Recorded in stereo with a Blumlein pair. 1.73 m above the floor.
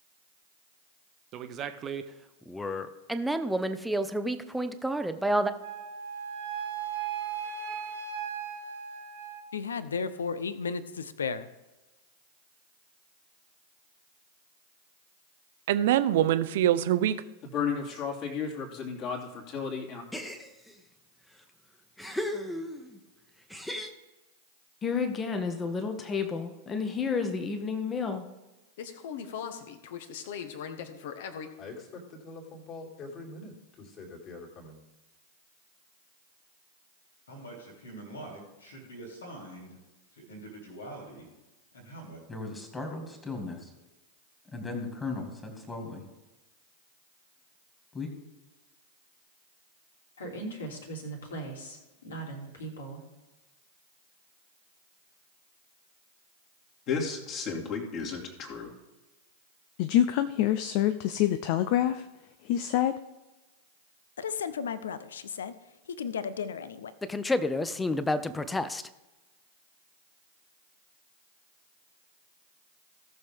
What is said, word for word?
So exactly where... And then woman feels her weak point guarded by all that... She had therefore eight minutes to spare. And then woman feels her weak... The burning of straw figures representing gods of fertility and... Here again is the little table, and here is the evening meal. This holy philosophy to which the slaves were indebted for every... I expect the telephone call every minute to say that they are coming. How much of human life should be assigned to individuality, and how much... There was a startled stillness, and then the colonel said slowly, Bleep. Her interest was in the place, not in the people. This simply isn't true. Did you come here, sir, to see the telegraph? He said. Let us send for my brother, she said. He can get a dinner anyway. The contributor seemed about to protest.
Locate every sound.
1.3 s a man speaking: 35° right, 1.1 m; by 3.0 s 35° left, 0.6 m
3.1 s a woman speaking: 5° right, 0.7 m
5.6 s a flute: 55° right, 1.6 m
9.5 s a man speaking: 70° left, 0.7 m
15.7 s a woman speaking: 55° right, 0.6 m
17.4 s a man speaking: 40° left, 3 m
20.1 s a gasp: 5° left, 1.2 m
24.8 s a woman speaking: 25° left, 1.3 m
28.8 s a man speaking: 55° left, 1.4 m
31.6 s a man speaking: 35° left, 3 m
37.3 s a man speaking: 70° left, 3 m
42.3 s a man speaking: 15° left, 2.5 m
50.2 s a woman speaking: 65° left, 3 m
56.9 s a man speaking: 35° left, 2.5 m
59.8 s a woman speaking: 45° left, 0.5 m
64.2 s a woman speaking: 65° left, 0.7 m
67.0 s a man speaking: 10° left, 0.6 m